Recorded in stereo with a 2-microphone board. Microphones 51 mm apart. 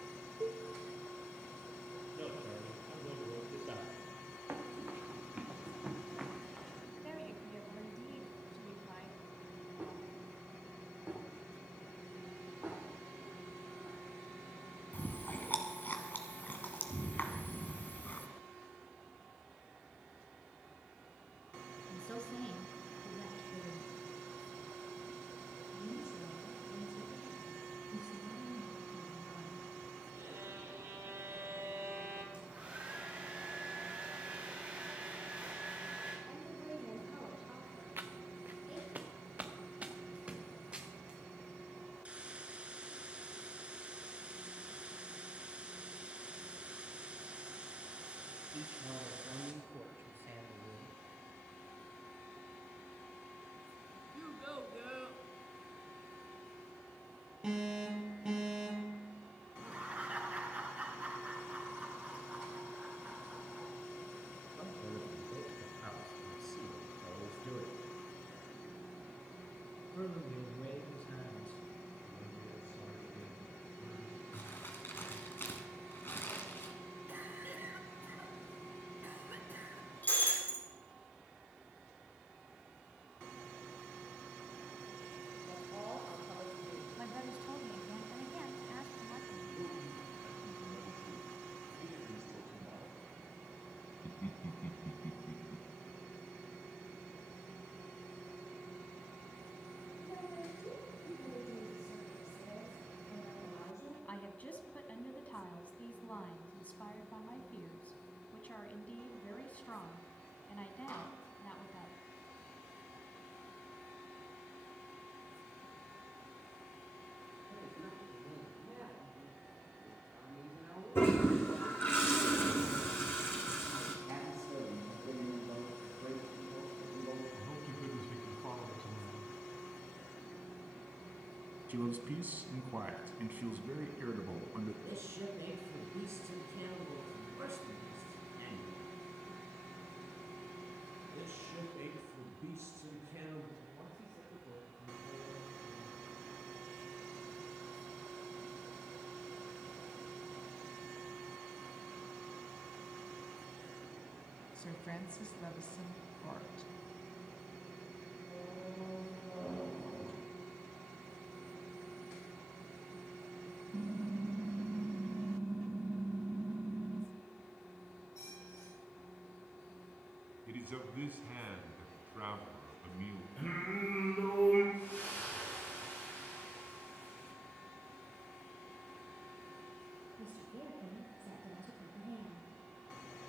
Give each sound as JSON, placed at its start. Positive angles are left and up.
{"t": 0.4, "sound": "a cowbell", "side_deg": -35, "distance_m": 1.0}
{"t": 2.1, "sound": "a man speaking", "side_deg": -30, "distance_m": 3.5}
{"t": 4.5, "sound": "running footsteps", "side_deg": -50, "distance_m": 3.0}
{"t": 7.0, "sound": "a woman speaking", "side_deg": 5, "distance_m": 1.2}
{"t": 9.8, "sound": "dishes clattering", "side_deg": -30, "distance_m": 8.0}
{"t": 14.9, "sound": "chewing", "side_deg": 40, "distance_m": 1.5}
{"t": 21.9, "sound": "a woman speaking", "side_deg": 20, "distance_m": 2.0}
{"t": 25.7, "sound": "a woman speaking", "side_deg": -15, "distance_m": 6.0}
{"t": 30.1, "sound": "a violin", "side_deg": -60, "distance_m": 3.0}
{"t": 32.3, "sound": "a hair dryer", "side_deg": -25, "distance_m": 5.0}
{"t": 36.3, "sound": "a woman speaking", "side_deg": -15, "distance_m": 8.0}
{"t": 38.0, "sound": "footsteps", "side_deg": -45, "distance_m": 1.5}
{"t": 42.0, "sound": "a hiss", "side_deg": -25, "distance_m": 1.6}
{"t": 48.5, "sound": "a man speaking", "side_deg": -45, "distance_m": 3.0}
{"t": 54.1, "sound": "a child speaking", "side_deg": -15, "distance_m": 0.9}
{"t": 57.4, "sound": "an alarm", "side_deg": -15, "distance_m": 5.5}
{"t": 59.6, "sound": "laughter", "side_deg": -30, "distance_m": 3.0}
{"t": 64.6, "sound": "a man speaking", "side_deg": 5, "distance_m": 2.5}
{"t": 69.9, "sound": "a man speaking", "side_deg": 30, "distance_m": 2.5}
{"t": 72.0, "sound": "a man speaking", "side_deg": 50, "distance_m": 4.0}
{"t": 74.3, "sound": "crumpling", "side_deg": 45, "distance_m": 2.0}
{"t": 77.1, "sound": "a cough", "side_deg": -40, "distance_m": 2.5}
{"t": 80.0, "sound": "breaking glass", "side_deg": 40, "distance_m": 5.5}
{"t": 85.5, "sound": "a woman speaking", "side_deg": -30, "distance_m": 4.0}
{"t": 87.0, "sound": "a woman speaking", "side_deg": -25, "distance_m": 1.0}
{"t": 89.3, "sound": "a man speaking", "side_deg": -65, "distance_m": 8.5}
{"t": 94.0, "sound": "laughter", "side_deg": 40, "distance_m": 1.4}
{"t": 100.0, "sound": "a woman speaking", "side_deg": 80, "distance_m": 10.0}
{"t": 104.0, "sound": "a woman speaking", "side_deg": 30, "distance_m": 1.5}
{"t": 110.9, "sound": "a snare drum", "side_deg": 85, "distance_m": 7.0}
{"t": 117.5, "sound": "a man speaking", "side_deg": -30, "distance_m": 8.5}
{"t": 121.0, "sound": "a toilet flushing", "side_deg": 50, "distance_m": 3.0}
{"t": 124.0, "sound": "a man speaking", "side_deg": -80, "distance_m": 8.5}
{"t": 127.3, "sound": "a man speaking", "side_deg": 20, "distance_m": 1.8}
{"t": 131.7, "sound": "a man speaking", "side_deg": -35, "distance_m": 1.4}
{"t": 134.8, "sound": "a man speaking", "side_deg": -60, "distance_m": 2.5}
{"t": 141.1, "sound": "a man speaking", "side_deg": -60, "distance_m": 4.0}
{"t": 143.6, "sound": "a man speaking", "side_deg": -70, "distance_m": 4.0}
{"t": 154.6, "sound": "a woman speaking", "side_deg": 20, "distance_m": 1.0}
{"t": 158.3, "sound": "a squeak", "side_deg": 15, "distance_m": 1.1}
{"t": 163.7, "sound": "typing on a keyboard", "side_deg": -50, "distance_m": 1.2}
{"t": 168.2, "sound": "a squeak", "side_deg": 80, "distance_m": 10.0}
{"t": 170.5, "sound": "a man speaking", "side_deg": -35, "distance_m": 1.9}
{"t": 173.4, "sound": "singing", "side_deg": 30, "distance_m": 4.5}
{"t": 174.7, "sound": "a splash", "side_deg": 40, "distance_m": 7.0}
{"t": 180.2, "sound": "a woman speaking", "side_deg": -65, "distance_m": 3.5}